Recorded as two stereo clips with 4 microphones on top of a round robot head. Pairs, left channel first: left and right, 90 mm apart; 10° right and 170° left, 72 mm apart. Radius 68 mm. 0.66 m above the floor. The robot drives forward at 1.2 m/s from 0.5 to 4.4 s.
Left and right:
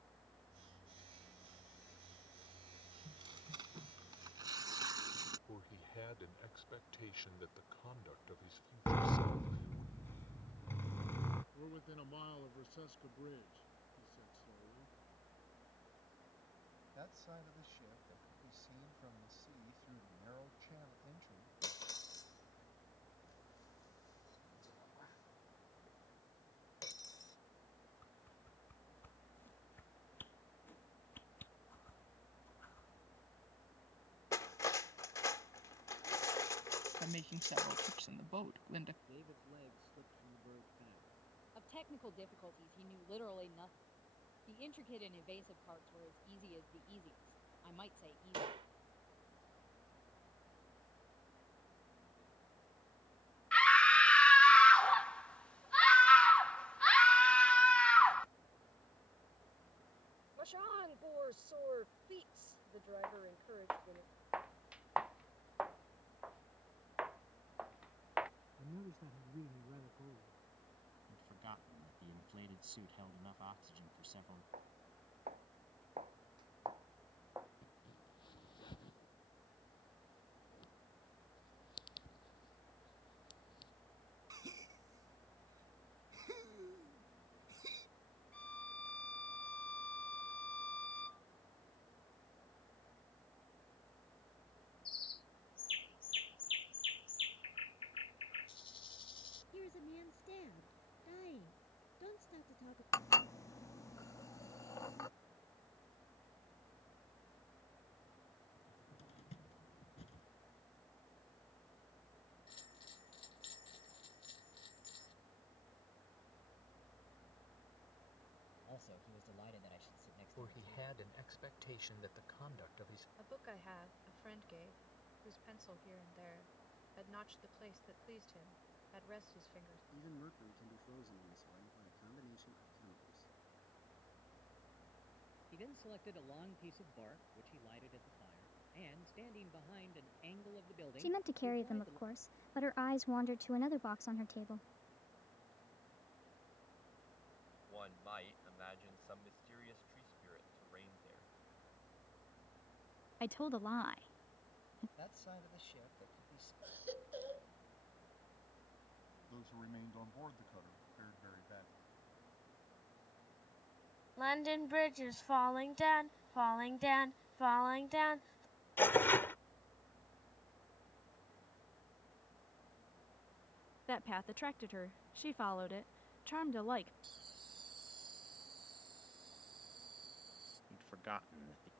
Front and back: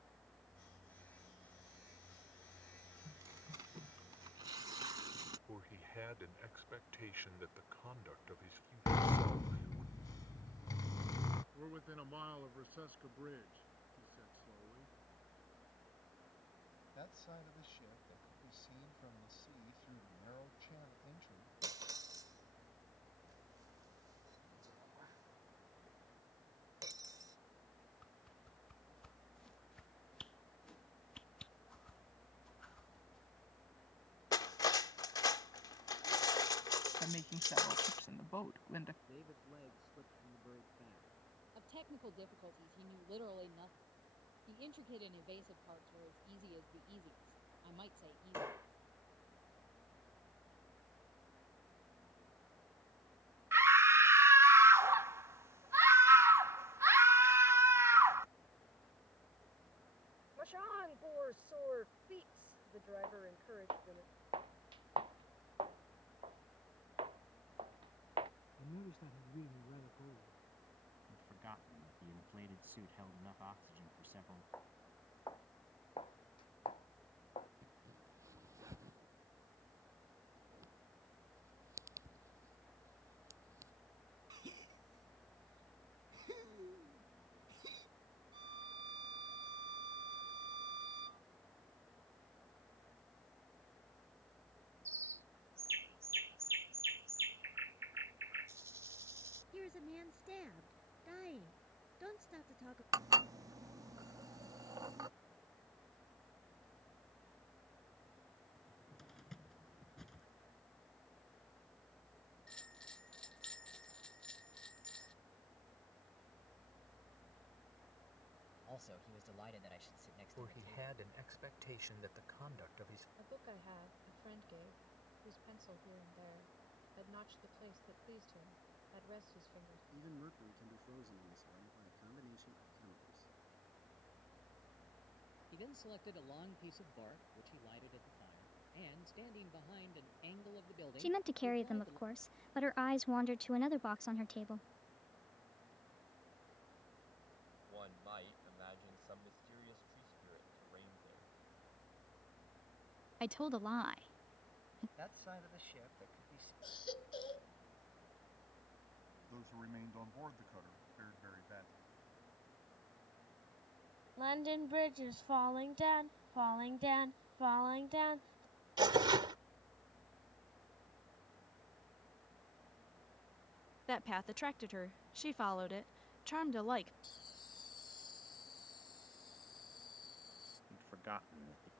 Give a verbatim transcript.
For he had an expectation that the conduct of his future self would... We're within a mile of Reseska Bridge, he said slowly. That side of the ship that could be seen from the sea through the narrow channel entry by making several trips in the boat, Linda. David's legs slipped from the bird's back. Of technical difficulties, he knew literally nothing. The intricate and evasive parts were as easy as the easiest. I might say easy. Push on, poor sore feet, the driver encouraged Winnie. I noticed that he really let it go. I'd forgotten that the inflated suit held enough oxygen for several... Here's a man stabbed, dying. Don't stop to talk about... Also, he was delighted that I should sit next to him. For he had an expectation that the conduct of his... A book I had, a friend gave, whose pencil here and there had notched the place that pleased him, had rest his fingers. Even mercury can be frozen in this way by a combination of chemicals. He then selected a long piece of bark, which he lighted at the fire, and, standing behind an angle of the building... She meant to carry them, of course, but her eyes wandered to another box on her table. One might imagine some mysterious tree spirit to reign there. I told a lie. That side of the ship that could be seen... Those who remained on board the cutter fared very badly. London Bridge is falling down, falling down, falling down. That path attracted her. She followed it, charmed alike. I'd forgotten that the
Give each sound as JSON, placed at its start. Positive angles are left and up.
{"t": 3.0, "sound": "tearing paper", "azimuth_deg": -125}
{"t": 5.5, "sound": "a man speaking", "azimuth_deg": 115}
{"t": 8.9, "sound": "a sliding door", "azimuth_deg": 20}
{"t": 11.5, "sound": "a man speaking", "azimuth_deg": 105}
{"t": 16.9, "sound": "a man speaking", "azimuth_deg": -35}
{"t": 21.6, "sound": "cutlery clinking", "azimuth_deg": 140}
{"t": 28.0, "sound": "a whoosh", "azimuth_deg": 60}
{"t": 34.3, "sound": "cutlery clinking", "azimuth_deg": 30}
{"t": 37.0, "sound": "a woman speaking", "azimuth_deg": -75}
{"t": 39.1, "sound": "a man speaking", "azimuth_deg": -100}
{"t": 41.5, "sound": "a woman speaking", "azimuth_deg": 165}
{"t": 48.3, "sound": "a gunshot", "azimuth_deg": -120}
{"t": 53.5, "sound": "a scream", "azimuth_deg": 160}
{"t": 60.4, "sound": "a woman speaking", "azimuth_deg": -115}
{"t": 63.0, "sound": "footsteps", "azimuth_deg": -170}
{"t": 68.6, "sound": "a man speaking", "azimuth_deg": -25}
{"t": 71.1, "sound": "a man speaking", "azimuth_deg": -115}
{"t": 74.5, "sound": "footsteps", "azimuth_deg": -85}
{"t": 77.6, "sound": "a crack", "azimuth_deg": 125}
{"t": 84.3, "sound": "a gasp", "azimuth_deg": -140}
{"t": 88.3, "sound": "a violin", "azimuth_deg": 165}
{"t": 94.8, "sound": "a bird", "azimuth_deg": 115}
{"t": 99.5, "sound": "a woman speaking", "azimuth_deg": 95}
{"t": 102.9, "sound": "dishes clattering", "azimuth_deg": 140}
{"t": 108.6, "sound": "a cupboard door", "azimuth_deg": 75}
{"t": 112.5, "sound": "a bell", "azimuth_deg": 70}
{"t": 118.7, "sound": "a man speaking", "azimuth_deg": 80}
{"t": 120.4, "sound": "a man speaking", "azimuth_deg": 130}
{"t": 123.2, "sound": "a woman speaking", "azimuth_deg": -170}
{"t": 129.9, "sound": "a man speaking", "azimuth_deg": 135}
{"t": 135.5, "sound": "a man speaking", "azimuth_deg": 10}
{"t": 141.0, "sound": "a woman speaking", "azimuth_deg": 65}
{"t": 147.7, "sound": "a man speaking", "azimuth_deg": 165}
{"t": 153.2, "sound": "a woman speaking", "azimuth_deg": 120}
{"t": 155.0, "sound": "a man speaking", "azimuth_deg": 105}
{"t": 156.6, "sound": "a baby crying", "azimuth_deg": -15}
{"t": 159.3, "sound": "a man speaking", "azimuth_deg": 125}
{"t": 164.2, "sound": "singing", "azimuth_deg": 180}
{"t": 168.8, "sound": "tearing paper", "azimuth_deg": 155}
{"t": 173.9, "sound": "a woman speaking", "azimuth_deg": 60}
{"t": 177.0, "sound": "laughter", "azimuth_deg": -45}
{"t": 180.7, "sound": "a man speaking", "azimuth_deg": -165}